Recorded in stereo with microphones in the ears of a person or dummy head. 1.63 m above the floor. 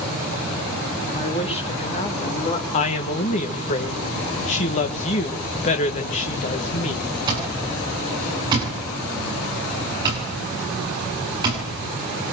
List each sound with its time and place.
1.1 s a woman speaking: 35° left (ahead or behind), 3 m
2.7 s a woman speaking: 40° left (ahead or behind), 1.9 m
7.3 s an alarm clock: 20° right (ahead or behind), 9.5 m